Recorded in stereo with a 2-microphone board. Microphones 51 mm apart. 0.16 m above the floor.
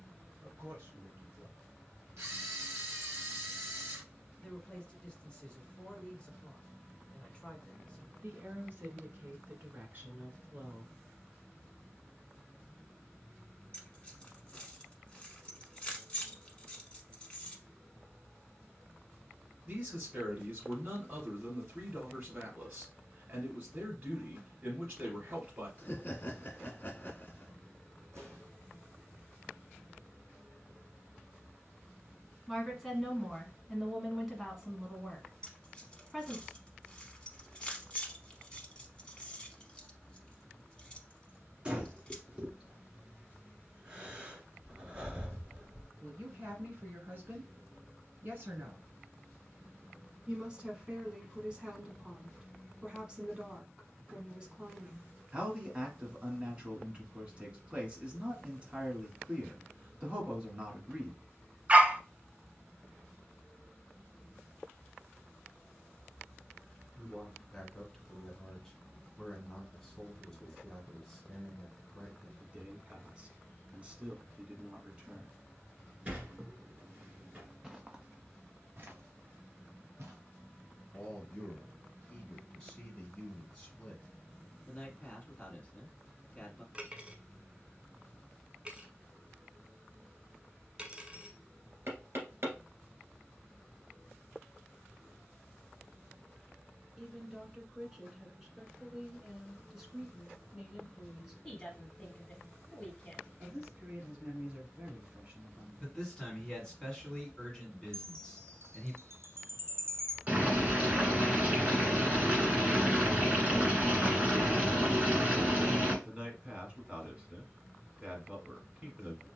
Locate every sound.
0.4 s a man speaking: 50° right (ahead or behind), 1.8 m
2.2 s a camera shutter: 60° right (ahead or behind), 2.5 m
4.4 s a woman speaking: 20° left (ahead or behind), 1.4 m
8.2 s a woman speaking: 40° right (ahead or behind), 1.6 m
13.7 s keys jangling: 20° left (ahead or behind), 0.9 m
19.7 s a man speaking: 45° right (ahead or behind), 2.5 m
25.8 s laughter: 40° left (ahead or behind), 1.3 m
28.1 s an explosion: 65° right (ahead or behind), 2.5 m
32.5 s a woman speaking: 5° right (ahead or behind), 1.5 m
35.4 s keys jangling: 20° left (ahead or behind), 0.8 m
41.6 s breathing: 25° right (ahead or behind), 1.7 m
46.0 s a woman speaking: 45° right (ahead or behind), 2 m
50.3 s a woman speaking: 20° right (ahead or behind), 1.2 m
55.3 s a man speaking: 25° right (ahead or behind), 1.5 m
61.7 s a dog barking: 25° right (ahead or behind), 0.7 m
67.0 s a man speaking: 10° left (ahead or behind), 1.7 m
72.4 s a man speaking: 20° right (ahead or behind), 1.2 m
76.0 s a sliding door: 30° right (ahead or behind), 1.9 m
77.6 s footsteps: 5° right (ahead or behind), 0.8 m; by 80.2 s 60° right (ahead or behind), 2.0 m
80.9 s a man speaking: 20° left (ahead or behind), 1.0 m
84.7 s a man speaking: 30° left (ahead or behind), 1.3 m
86.7 s cutlery clinking: 20° right (ahead or behind), 0.7 m
91.9 s knocking: 55° right (ahead or behind), 1.7 m
97.0 s a woman speaking: 5° right (ahead or behind), 1.5 m
101.5 s a woman speaking: 20° left (ahead or behind), 1.4 m
103.4 s a man speaking: 25° right (ahead or behind), 2.5 m
105.8 s a man speaking: 15° left (ahead or behind), 1.8 m
107.9 s a chime: 70° right (ahead or behind), 0.9 m
110.3 s boiling: 35° right (ahead or behind), 2.0 m
116.0 s a man speaking: 20° right (ahead or behind), 1.5 m